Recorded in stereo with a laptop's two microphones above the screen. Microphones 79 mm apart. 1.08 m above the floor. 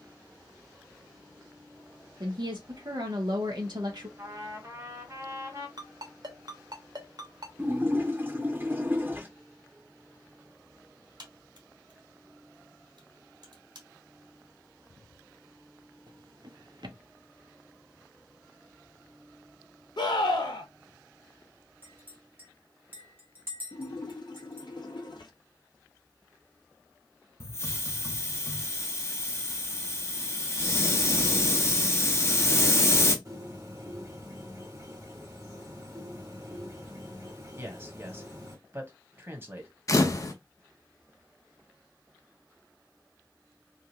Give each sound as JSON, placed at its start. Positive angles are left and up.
{"t": 2.2, "sound": "a woman speaking", "side_deg": -65, "distance_m": 0.6}
{"t": 4.2, "sound": "a trumpet", "side_deg": -40, "distance_m": 0.9}
{"t": 5.8, "sound": "a ringtone", "side_deg": -60, "distance_m": 0.9}
{"t": 7.6, "sound": "a splash", "side_deg": -30, "distance_m": 1.0}
{"t": 11.2, "sound": "a crack", "side_deg": -65, "distance_m": 1.5}
{"t": 16.1, "sound": "a drawer", "side_deg": -65, "distance_m": 0.6}
{"t": 20.0, "sound": "a scream", "side_deg": 70, "distance_m": 1.1}
{"t": 21.8, "sound": "a clink", "side_deg": -25, "distance_m": 1.0}
{"t": 23.7, "sound": "a splash", "side_deg": 65, "distance_m": 0.7}
{"t": 27.4, "sound": "a hiss", "side_deg": 30, "distance_m": 0.7}
{"t": 33.2, "sound": "a bird", "side_deg": -50, "distance_m": 1.6}
{"t": 37.6, "sound": "a man speaking", "side_deg": -30, "distance_m": 0.9}
{"t": 39.9, "sound": "a camera shutter", "side_deg": 40, "distance_m": 0.6}